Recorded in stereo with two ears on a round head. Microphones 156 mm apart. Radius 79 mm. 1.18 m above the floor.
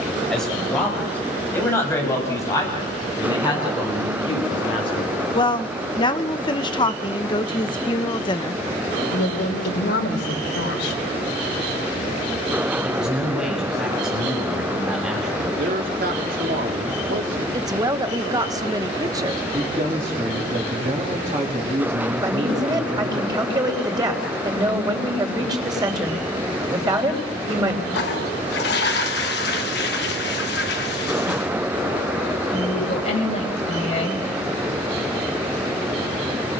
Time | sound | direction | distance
0.3 | a man speaking | 5° left (ahead or behind) | 5.5 m
5.3 | a woman speaking | 25° left (ahead or behind) | 0.9 m
9.1 | a woman speaking | 75° left (ahead or behind) | 4.5 m
12.8 | a man speaking | 5° right (ahead or behind) | 8.5 m
15.6 | a man speaking | 50° right (ahead or behind) | 2 m
17.5 | a woman speaking | 20° right (ahead or behind) | 1.0 m
19.5 | a man speaking | 30° right (ahead or behind) | 2.5 m
22.2 | a woman speaking | 25° right (ahead or behind) | 3.5 m
27.9 | a toilet flushing | 65° left (ahead or behind) | 1.4 m
32.5 | a woman speaking | 40° left (ahead or behind) | 6 m